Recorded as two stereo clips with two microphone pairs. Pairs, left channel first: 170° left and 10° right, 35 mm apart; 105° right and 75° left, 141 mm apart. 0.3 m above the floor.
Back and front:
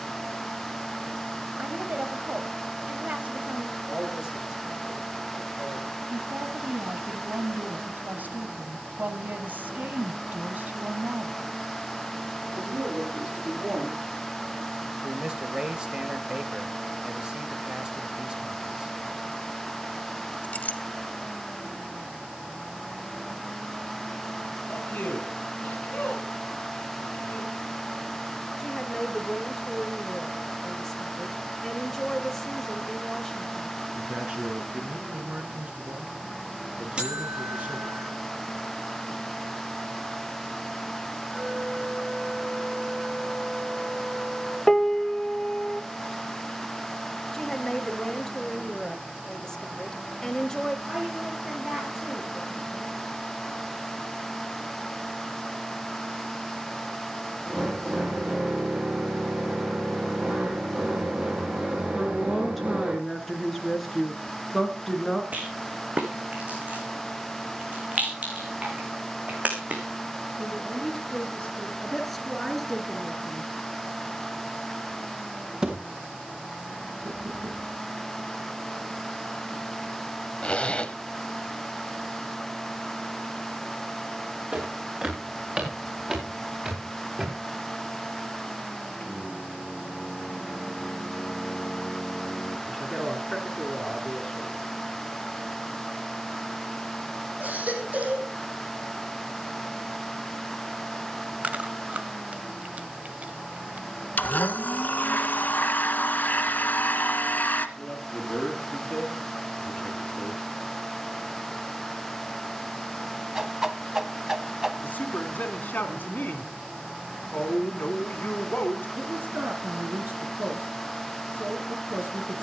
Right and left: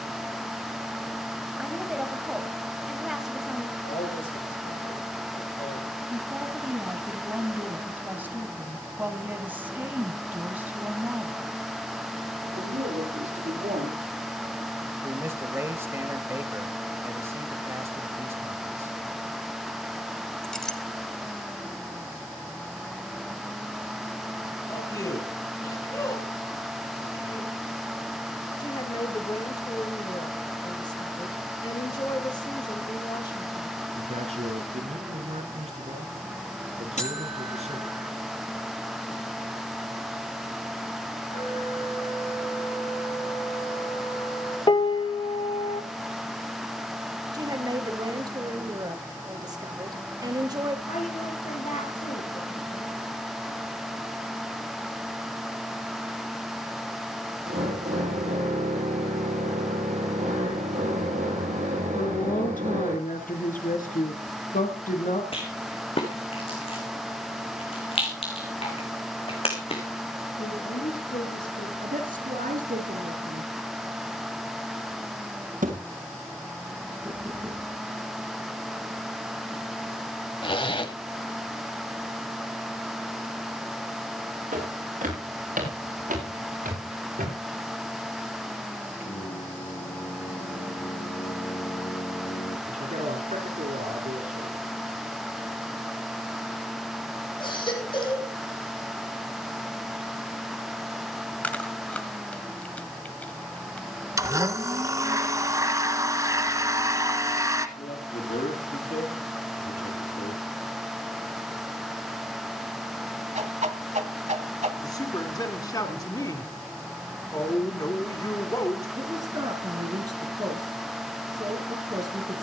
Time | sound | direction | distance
1.6 | a woman speaking | 10° right | 1.7 m
3.8 | a man speaking | 80° right | 9.5 m
6.1 | a woman speaking | straight ahead | 2 m
12.4 | a woman speaking | 40° left | 10 m
15.0 | a man speaking | 25° left | 1.2 m
20.4 | a clink | 175° left | 1.2 m
24.7 | a man speaking | 165° right | 3 m
28.6 | a woman speaking | 120° right | 1.1 m
34.0 | a man speaking | 40° left | 4 m
37.0 | a buzzer | 75° right | 9 m
41.3 | a flute | 95° right | 7.5 m
44.7 | a piano | 120° right | 0.8 m
47.3 | a woman speaking | 115° left | 1.7 m
50.9 | a woman speaking | 80° right | 5.5 m
57.5 | a drill | 45° left | 6.5 m
62.0 | a woman speaking | 100° right | 4 m
65.3 | a rattle | 55° right | 4 m
70.4 | a woman speaking | 110° right | 9 m
71.8 | a woman speaking | 85° left | 4.5 m
75.6 | a thud | 55° left | 5 m
77.0 | knocking | 5° left | 8.5 m
80.4 | a zipper | 140° right | 1.3 m
84.5 | footsteps | 50° left | 9.5 m
89.0 | singing | 135° right | 4 m
92.7 | a man speaking | 80° left | 4 m
97.4 | a baby crying | 50° right | 6 m
101.4 | chewing | 30° right | 1.2 m
104.2 | a blender | 145° left | 1.5 m
107.8 | a man speaking | 130° right | 6 m
113.3 | a whoosh | 65° left | 1.6 m
114.8 | a woman speaking | 165° right | 3 m
119.0 | a woman speaking | 15° left | 4 m